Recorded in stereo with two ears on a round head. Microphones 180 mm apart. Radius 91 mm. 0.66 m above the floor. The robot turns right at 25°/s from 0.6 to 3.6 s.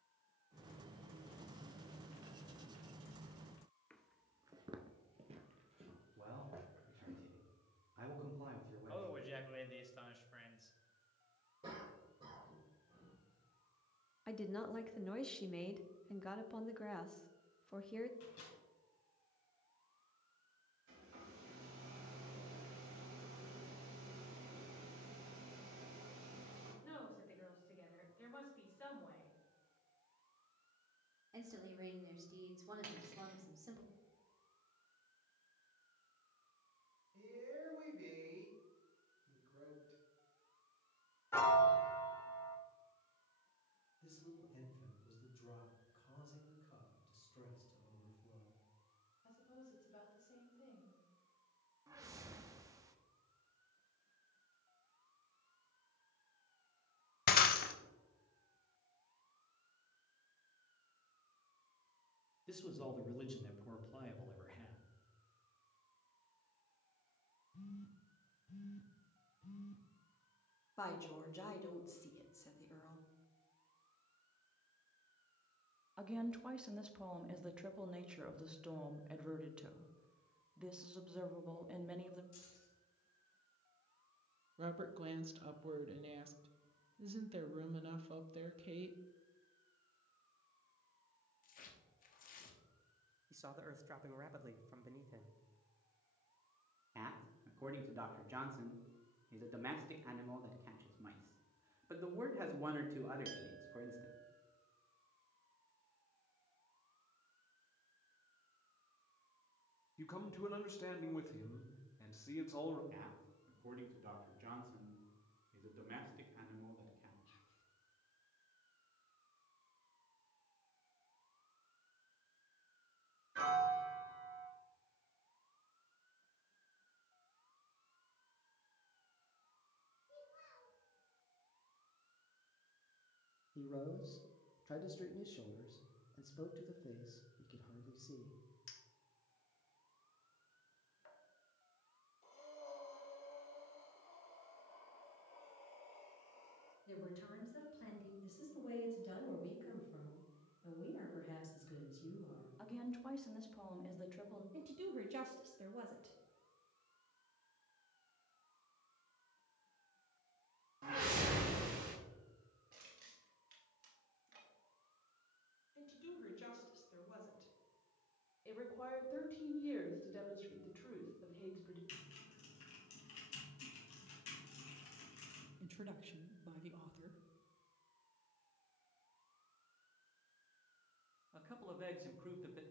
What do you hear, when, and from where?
3.9 s footsteps: 5° left (ahead or behind), 0.7 m; by 7.2 s 30° right (ahead or behind), 2.5 m
6.2 s a man speaking: 50° right (ahead or behind), 1.5 m
8.9 s a man speaking: centre (ahead or behind), 1.0 m
11.6 s a cough: 25° right (ahead or behind), 3.5 m
14.3 s a woman speaking: 5° left (ahead or behind), 0.6 m
18.2 s a microwave: 80° left, 3.5 m
20.9 s a hair dryer: 70° right (ahead or behind), 4 m
26.8 s a woman speaking: 10° left (ahead or behind), 2.5 m
31.3 s a woman speaking: 15° right (ahead or behind), 1.4 m
32.8 s cutlery clinking: 45° right (ahead or behind), 1.2 m
37.1 s a woman speaking: 55° right (ahead or behind), 3 m
41.3 s a piano: 10° left (ahead or behind), 0.9 m
44.0 s a man speaking: 30° left (ahead or behind), 3 m
49.2 s a woman speaking: 40° left (ahead or behind), 3.5 m
51.9 s a whoosh: 15° right (ahead or behind), 0.6 m
57.3 s breaking glass: 45° left (ahead or behind), 0.7 m
62.5 s a man speaking: 5° left (ahead or behind), 1.4 m
67.5 s a phone buzzing: 35° left (ahead or behind), 0.6 m
70.8 s a woman speaking: 15° left (ahead or behind), 1.2 m
76.0 s a woman speaking: 5° right (ahead or behind), 0.9 m
82.3 s keys jangling: 70° left (ahead or behind), 3.5 m
84.6 s a woman speaking: 30° right (ahead or behind), 0.6 m
91.4 s tearing paper: 45° left (ahead or behind), 1.0 m
93.3 s a man speaking: 15° right (ahead or behind), 0.6 m
97.0 s a man speaking: 15° right (ahead or behind), 1.1 m
103.2 s a clink: 45° right (ahead or behind), 1.1 m
110.0 s a man speaking: 15° left (ahead or behind), 0.9 m
112.9 s a man speaking: 45° right (ahead or behind), 1.7 m
117.2 s whispering: 70° left (ahead or behind), 1.5 m
123.3 s a piano: 60° right (ahead or behind), 2.5 m
130.1 s a child speaking: 35° left (ahead or behind), 1.4 m
133.6 s a man speaking: 20° left (ahead or behind), 0.8 m
138.7 s a clink: 65° left (ahead or behind), 1.5 m
142.2 s breathing: 35° left (ahead or behind), 1.9 m
146.9 s a woman speaking: 65° left (ahead or behind), 3 m
148.2 s a woman speaking: 30° left (ahead or behind), 3.5 m
152.6 s a woman speaking: 5° left (ahead or behind), 1.3 m
154.5 s a woman speaking: 35° right (ahead or behind), 0.7 m
160.8 s a whoosh: 45° right (ahead or behind), 1.9 m
162.7 s crushing: 45° right (ahead or behind), 2 m
165.8 s a woman speaking: 70° left (ahead or behind), 3 m
168.4 s a woman speaking: 10° left (ahead or behind), 2.5 m
171.9 s typing on a keyboard: 85° left, 3 m
175.6 s a man speaking: 30° right (ahead or behind), 0.7 m
181.3 s a man speaking: 10° right (ahead or behind), 1.2 m